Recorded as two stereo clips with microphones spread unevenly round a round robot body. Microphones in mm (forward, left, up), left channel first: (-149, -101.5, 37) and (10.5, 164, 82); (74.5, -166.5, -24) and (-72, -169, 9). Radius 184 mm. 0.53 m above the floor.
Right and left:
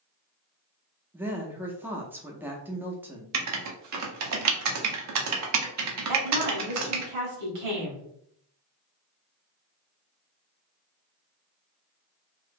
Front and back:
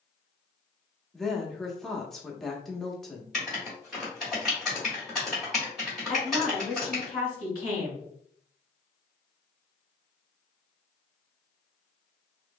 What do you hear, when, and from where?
1.1 s a woman speaking: 40° right, 0.7 m
3.3 s writing: 80° left, 0.9 m
6.1 s a woman speaking: 60° left, 1.8 m